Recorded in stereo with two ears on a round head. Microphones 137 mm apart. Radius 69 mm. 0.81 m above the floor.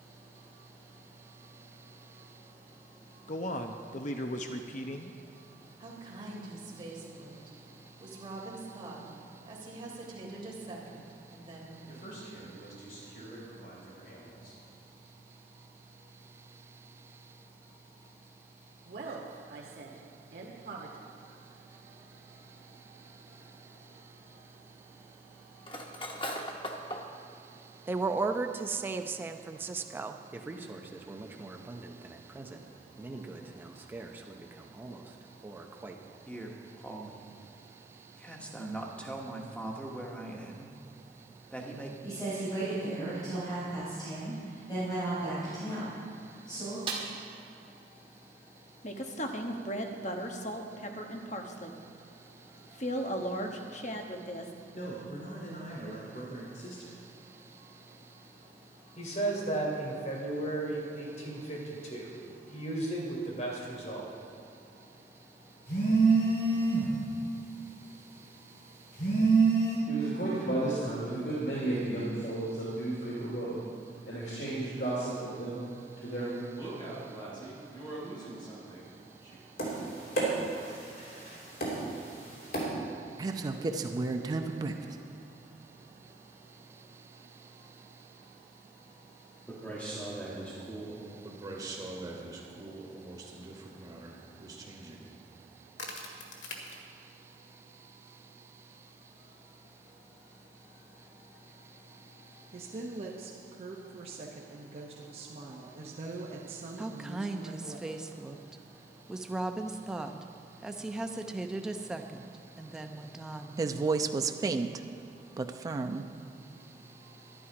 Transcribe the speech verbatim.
Go on, the leader was repeating. How kind his face looked, was Robin's thought as he hesitated a second, and then... The first care was to secure and provide for animals. Wealth, I said, and poverty. They were ordered to save San Francisco. If resources were much more abundant than at present, many goods now scarce would become almost, or quite... Here, Paul, canst thou not tell my father where I am, that he may... He says he waited there until half past ten, then went on back to town. So... Make a stuffing of bread, butter, salt, pepper, and parsley. Fill a large shad with this. No, we're not in Iowa like brother and sister. He says that in February eighteen fifty-two, he used it with the best result. He was appointed by this time with a good many of the young fellows of Newspaper Road and exchanged gossip with them to their lookout, Lassie. You are losing something. Perhaps I'll get somewhere in time for breakfast. But Bryce saw that his cool, but Bryce saw that his cool, almost indifferent manner was changing. His thin lips curved for a second in the ghost of a smile, as though at some... How kind his face looked, was Robin's thought, as he hesitated a second, and then went on. His voice was faint, but firm.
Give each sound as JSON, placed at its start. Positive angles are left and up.
{"t": 3.3, "sound": "a man speaking", "side_deg": 50, "distance_m": 0.6}
{"t": 5.8, "sound": "a woman speaking", "side_deg": -35, "distance_m": 3.0}
{"t": 11.9, "sound": "a man speaking", "side_deg": 65, "distance_m": 4.5}
{"t": 18.9, "sound": "a woman speaking", "side_deg": -70, "distance_m": 1.9}
{"t": 25.7, "sound": "cutlery clinking", "side_deg": 30, "distance_m": 0.8}
{"t": 27.9, "sound": "a woman speaking", "side_deg": -10, "distance_m": 0.5}
{"t": 30.3, "sound": "a man speaking", "side_deg": -10, "distance_m": 0.9}
{"t": 36.3, "sound": "a man speaking", "side_deg": 10, "distance_m": 1.2}
{"t": 42.0, "sound": "a woman speaking", "side_deg": 30, "distance_m": 4.5}
{"t": 46.9, "sound": "a snare drum", "side_deg": -35, "distance_m": 1.9}
{"t": 48.8, "sound": "a woman speaking", "side_deg": 50, "distance_m": 1.1}
{"t": 54.7, "sound": "a man speaking", "side_deg": 55, "distance_m": 2.5}
{"t": 59.0, "sound": "a man speaking", "side_deg": 50, "distance_m": 2.5}
{"t": 65.7, "sound": "a phone buzzing", "side_deg": 65, "distance_m": 4.5}
{"t": 69.9, "sound": "a man speaking", "side_deg": 80, "distance_m": 2.5}
{"t": 76.5, "sound": "a woman speaking", "side_deg": 30, "distance_m": 4.5}
{"t": 79.6, "sound": "tapping", "side_deg": 70, "distance_m": 3.0}
{"t": 83.2, "sound": "a man speaking", "side_deg": -25, "distance_m": 0.7}
{"t": 89.5, "sound": "a man speaking", "side_deg": 10, "distance_m": 2.0}
{"t": 91.2, "sound": "a man speaking", "side_deg": -25, "distance_m": 2.5}
{"t": 95.8, "sound": "a crack", "side_deg": 85, "distance_m": 1.6}
{"t": 102.5, "sound": "a woman speaking", "side_deg": -40, "distance_m": 1.0}
{"t": 106.8, "sound": "a woman speaking", "side_deg": -5, "distance_m": 0.6}
{"t": 113.6, "sound": "a woman speaking", "side_deg": -25, "distance_m": 0.6}